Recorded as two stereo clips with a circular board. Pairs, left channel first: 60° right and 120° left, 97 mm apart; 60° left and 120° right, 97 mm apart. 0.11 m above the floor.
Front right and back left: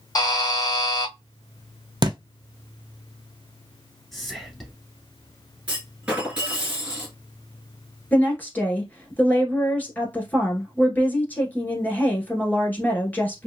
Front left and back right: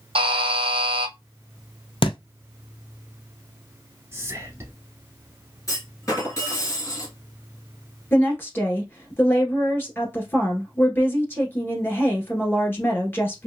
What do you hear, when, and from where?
0.1 s a buzzer: 105° right, 0.9 m
2.0 s a thud: 80° left, 0.6 m
4.1 s whispering: 145° right, 1.3 m
5.7 s a clunk: 50° left, 1.8 m
8.1 s a woman speaking: 5° left, 1.4 m